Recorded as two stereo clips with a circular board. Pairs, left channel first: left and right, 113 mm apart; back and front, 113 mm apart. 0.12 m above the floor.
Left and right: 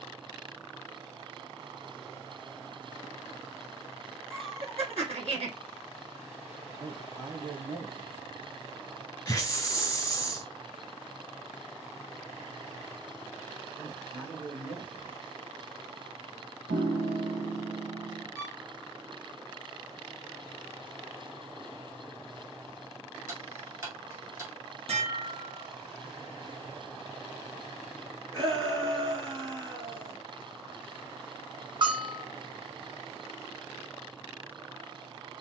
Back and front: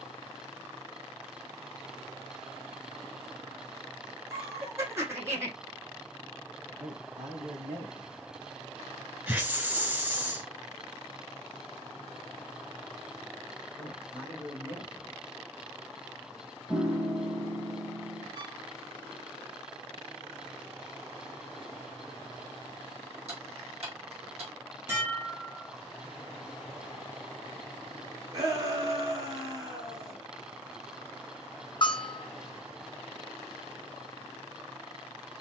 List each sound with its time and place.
4.3 s laughter: 60° right, 3 m
6.8 s a man speaking: 40° right, 3 m
9.3 s a hiss: 60° left, 1.1 m
13.7 s a man speaking: 50° right, 1.8 m
16.7 s a piano: 80° right, 1.2 m
18.4 s a violin: 30° right, 1.3 m
23.3 s ticking: 25° right, 2.5 m
24.9 s dishes clattering: 65° right, 2.5 m
28.3 s a shout: 50° right, 2 m
31.8 s a bell: 135° right, 0.9 m